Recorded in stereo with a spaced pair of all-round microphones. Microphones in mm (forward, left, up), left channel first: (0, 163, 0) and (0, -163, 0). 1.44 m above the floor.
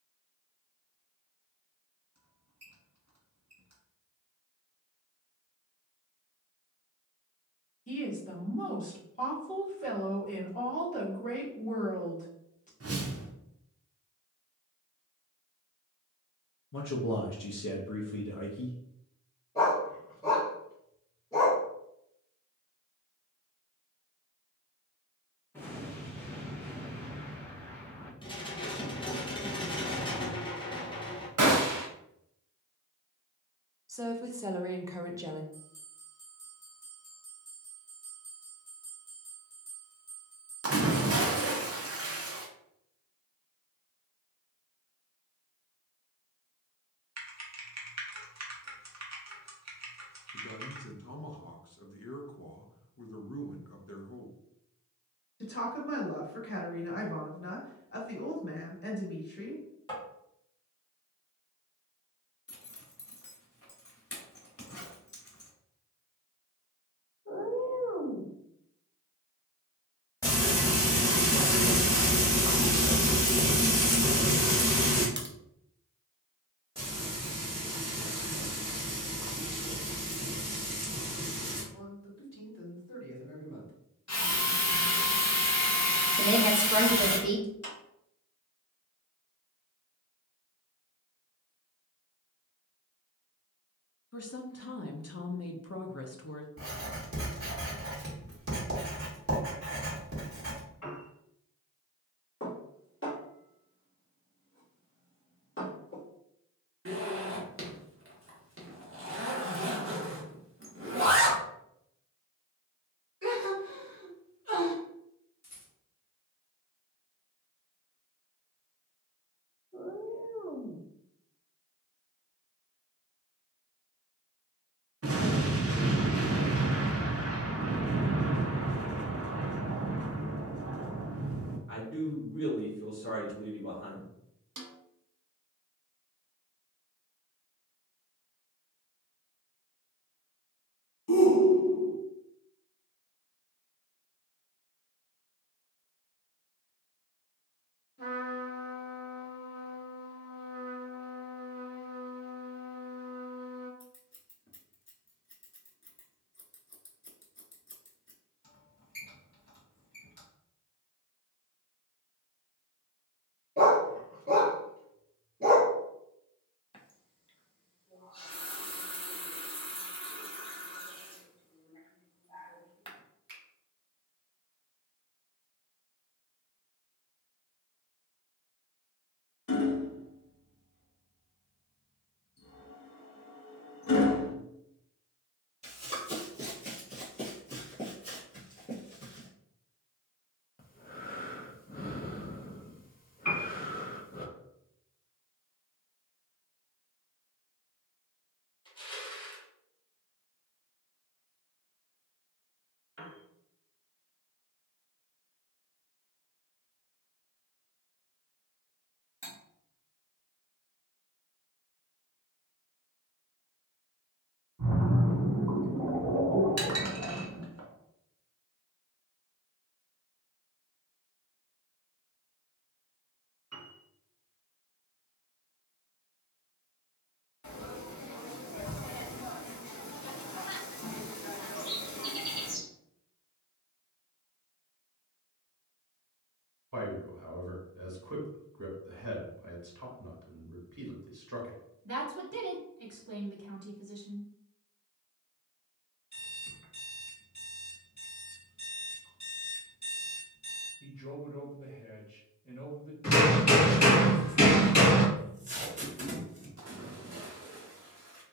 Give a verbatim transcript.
He is the most awful fellow in all the great world. Much obliged, he said briefly to Ikey. Serve with celery and currant jelly. The guns and tomahawks of the Iroquois were the ruin of their hope. To talk of my love for Katerina Ivanovna, of the old man and Dmitri. The men had sprung to their feet. For some time, Tom made progress toward... do really feel sorry to leave you behind. Pyro, however, as quickly gripped the head by its topknot and repeatedly struck it. "That's what did it," explained the county physician. He drove it over the hedge and over the...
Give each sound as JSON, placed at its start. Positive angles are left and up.
{"t": 2.1, "sound": "a squeak", "side_deg": -50, "distance_m": 1.2}
{"t": 7.9, "sound": "a woman speaking", "side_deg": 25, "distance_m": 1.3}
{"t": 12.8, "sound": "a whoosh", "side_deg": -45, "distance_m": 0.6}
{"t": 16.7, "sound": "a man speaking", "side_deg": 75, "distance_m": 0.5}
{"t": 19.6, "sound": "a dog barking", "side_deg": 10, "distance_m": 1.6}
{"t": 25.5, "sound": "an explosion", "side_deg": 5, "distance_m": 1.1}
{"t": 28.2, "sound": "dishes clattering", "side_deg": 15, "distance_m": 0.7}
{"t": 31.4, "sound": "a gunshot", "side_deg": -70, "distance_m": 0.6}
{"t": 33.9, "sound": "a woman speaking", "side_deg": -10, "distance_m": 0.5}
{"t": 35.5, "sound": "a bell", "side_deg": 10, "distance_m": 1.2}
{"t": 40.6, "sound": "a splash", "side_deg": -45, "distance_m": 0.6}
{"t": 47.2, "sound": "typing on a keyboard", "side_deg": -55, "distance_m": 0.7}
{"t": 50.3, "sound": "a man speaking", "side_deg": 50, "distance_m": 0.6}
{"t": 55.4, "sound": "a woman speaking", "side_deg": 30, "distance_m": 1.0}
{"t": 59.9, "sound": "tapping", "side_deg": 15, "distance_m": 1.4}
{"t": 62.5, "sound": "a zipper", "side_deg": 45, "distance_m": 0.9}
{"t": 67.2, "sound": "a cat meowing", "side_deg": 45, "distance_m": 2.0}
{"t": 70.2, "sound": "frying", "side_deg": 10, "distance_m": 1.1}
{"t": 75.2, "sound": "a crack", "side_deg": -35, "distance_m": 0.6}
{"t": 76.8, "sound": "frying", "side_deg": -15, "distance_m": 1.3}
{"t": 81.7, "sound": "a man speaking", "side_deg": 50, "distance_m": 2.0}
{"t": 84.1, "sound": "a drill", "side_deg": 50, "distance_m": 0.8}
{"t": 86.2, "sound": "a woman speaking", "side_deg": -15, "distance_m": 0.9}
{"t": 87.6, "sound": "a clap", "side_deg": 45, "distance_m": 1.8}
{"t": 94.1, "sound": "a woman speaking", "side_deg": 50, "distance_m": 0.6}
{"t": 96.6, "sound": "writing", "side_deg": -45, "distance_m": 1.3}
{"t": 100.8, "sound": "a piano", "side_deg": 65, "distance_m": 1.9}
{"t": 102.4, "sound": "dishes clattering", "side_deg": 40, "distance_m": 1.9}
{"t": 106.8, "sound": "a zipper", "side_deg": -40, "distance_m": 0.9}
{"t": 113.2, "sound": "a gasp", "side_deg": -45, "distance_m": 1.5}
{"t": 115.4, "sound": "a rattle", "side_deg": 55, "distance_m": 1.2}
{"t": 119.7, "sound": "a cat meowing", "side_deg": 30, "distance_m": 0.8}
{"t": 125.0, "sound": "an explosion", "side_deg": -45, "distance_m": 0.5}
{"t": 131.7, "sound": "a man speaking", "side_deg": 40, "distance_m": 1.0}
{"t": 134.6, "sound": "a snare drum", "side_deg": -70, "distance_m": 0.6}
{"t": 141.1, "sound": "a shout", "side_deg": 80, "distance_m": 0.6}
{"t": 148.0, "sound": "a trumpet", "side_deg": 30, "distance_m": 0.9}
{"t": 153.8, "sound": "scissors", "side_deg": 40, "distance_m": 0.7}
{"t": 158.4, "sound": "a squeak", "side_deg": 30, "distance_m": 1.9}
{"t": 163.6, "sound": "a dog barking", "side_deg": -25, "distance_m": 0.9}
{"t": 166.7, "sound": "a running tap", "side_deg": 15, "distance_m": 0.5}
{"t": 173.3, "sound": "a finger snap", "side_deg": -75, "distance_m": 0.9}
{"t": 179.5, "sound": "hammering", "side_deg": 85, "distance_m": 0.6}
{"t": 185.6, "sound": "running footsteps", "side_deg": -20, "distance_m": 1.9}
{"t": 190.6, "sound": "breathing", "side_deg": 30, "distance_m": 0.6}
{"t": 193.2, "sound": "a piano", "side_deg": 55, "distance_m": 1.1}
{"t": 198.7, "sound": "crushing", "side_deg": 15, "distance_m": 0.8}
{"t": 203.0, "sound": "a piano", "side_deg": -35, "distance_m": 0.9}
{"t": 209.2, "sound": "cutlery clinking", "side_deg": -10, "distance_m": 1.4}
{"t": 214.6, "sound": "a splash", "side_deg": -70, "distance_m": 1.1}
{"t": 216.6, "sound": "dishes clattering", "side_deg": -50, "distance_m": 0.6}
{"t": 223.5, "sound": "a piano", "side_deg": -50, "distance_m": 1.3}
{"t": 227.4, "sound": "frying", "side_deg": 60, "distance_m": 0.5}
{"t": 231.6, "sound": "a bird", "side_deg": -55, "distance_m": 1.7}
{"t": 236.7, "sound": "a man speaking", "side_deg": -70, "distance_m": 1.3}
{"t": 241.8, "sound": "a woman speaking", "side_deg": -55, "distance_m": 0.7}
{"t": 246.1, "sound": "an alarm clock", "side_deg": 60, "distance_m": 1.5}
{"t": 250.8, "sound": "a man speaking", "side_deg": 25, "distance_m": 1.9}
{"t": 253.0, "sound": "hammering", "side_deg": 55, "distance_m": 1.7}
{"t": 255.2, "sound": "tape being pulled", "side_deg": -25, "distance_m": 1.0}
{"t": 256.6, "sound": "a splash", "side_deg": -50, "distance_m": 1.1}